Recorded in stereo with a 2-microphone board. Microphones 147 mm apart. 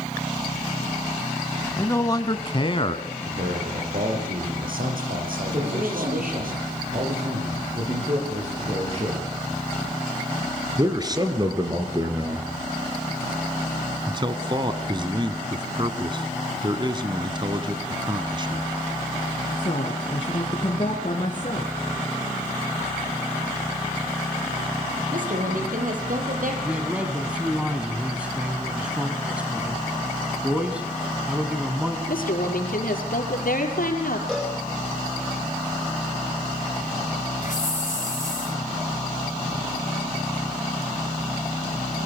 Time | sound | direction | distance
1.8 | a man speaking | 15° left (ahead or behind) | 1.2 m
3.2 | a man speaking | 75° right (ahead or behind) | 5 m
5.5 | a man speaking | 50° right (ahead or behind) | 7 m
10.8 | a man speaking | 30° right (ahead or behind) | 3 m
14.1 | a man speaking | 35° right (ahead or behind) | 1.4 m
19.5 | a woman speaking | 35° left (ahead or behind) | 3 m
25.1 | a woman speaking | 65° right (ahead or behind) | 4.5 m
26.6 | a man speaking | 10° right (ahead or behind) | 1.8 m
32.1 | a woman speaking | 75° left (ahead or behind) | 5.5 m
34.3 | a cowbell | 5° right (ahead or behind) | 8 m
37.4 | a hiss | 65° left (ahead or behind) | 1.6 m